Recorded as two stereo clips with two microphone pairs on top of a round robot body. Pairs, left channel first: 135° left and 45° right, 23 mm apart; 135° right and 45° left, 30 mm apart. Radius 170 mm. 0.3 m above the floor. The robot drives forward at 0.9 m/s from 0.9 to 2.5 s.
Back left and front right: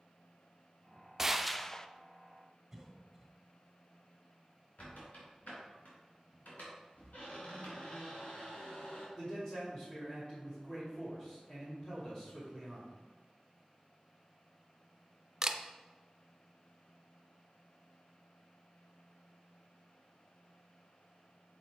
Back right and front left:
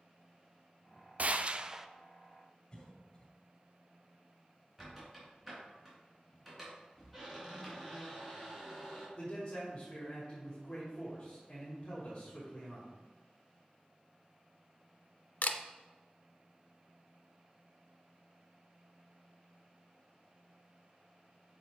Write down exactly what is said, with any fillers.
The dense atmosphere acted with great force and impelled us swiftly on.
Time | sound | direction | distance
1.2 | a gunshot | 35° left | 0.8 m
2.7 | a cough | 125° right | 1.9 m
4.8 | a squeak | 140° left | 3 m
9.2 | a man speaking | 175° right | 2.5 m
15.4 | a camera shutter | 115° right | 0.6 m